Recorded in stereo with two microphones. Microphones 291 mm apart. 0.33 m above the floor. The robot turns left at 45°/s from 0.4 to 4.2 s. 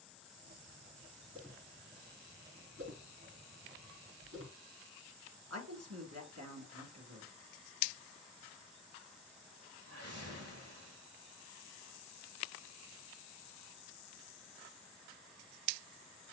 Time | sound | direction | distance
1.4 | a whoosh | 5° left (ahead or behind) | 3.5 m
5.5 | a woman speaking | 65° right (ahead or behind) | 4 m
9.9 | a whoosh | 60° right (ahead or behind) | 1.9 m